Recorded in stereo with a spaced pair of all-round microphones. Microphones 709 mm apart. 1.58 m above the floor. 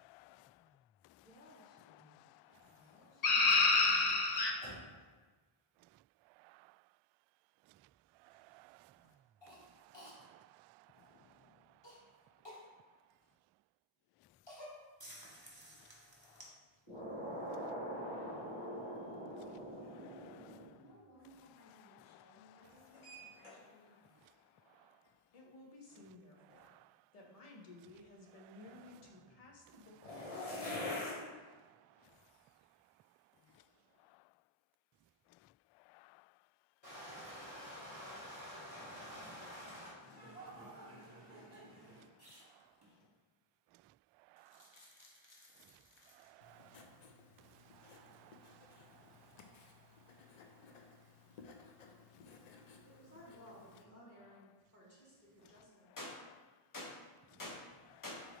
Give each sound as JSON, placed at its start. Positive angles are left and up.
{"t": 1.2, "sound": "a woman speaking", "side_deg": 5, "distance_m": 0.7}
{"t": 3.2, "sound": "a scream", "side_deg": 70, "distance_m": 0.7}
{"t": 4.6, "sound": "a door slam", "side_deg": 50, "distance_m": 1.8}
{"t": 9.4, "sound": "a cough", "side_deg": 40, "distance_m": 1.2}
{"t": 15.0, "sound": "frying", "side_deg": -35, "distance_m": 0.8}
{"t": 16.9, "sound": "an explosion", "side_deg": 40, "distance_m": 1.7}
{"t": 20.8, "sound": "a woman speaking", "side_deg": 50, "distance_m": 1.8}
{"t": 22.9, "sound": "a sliding door", "side_deg": 60, "distance_m": 1.4}
{"t": 25.3, "sound": "a woman speaking", "side_deg": 60, "distance_m": 0.7}
{"t": 30.0, "sound": "a zipper", "side_deg": 60, "distance_m": 0.9}
{"t": 36.8, "sound": "crushing", "side_deg": 55, "distance_m": 1.7}
{"t": 40.0, "sound": "laughter", "side_deg": -70, "distance_m": 0.8}
{"t": 42.2, "sound": "a squeak", "side_deg": -35, "distance_m": 0.7}
{"t": 44.4, "sound": "crumpling", "side_deg": 40, "distance_m": 0.7}
{"t": 46.4, "sound": "writing", "side_deg": 75, "distance_m": 0.6}
{"t": 52.9, "sound": "a woman speaking", "side_deg": 20, "distance_m": 1.3}
{"t": 56.0, "sound": "a gunshot", "side_deg": 30, "distance_m": 0.5}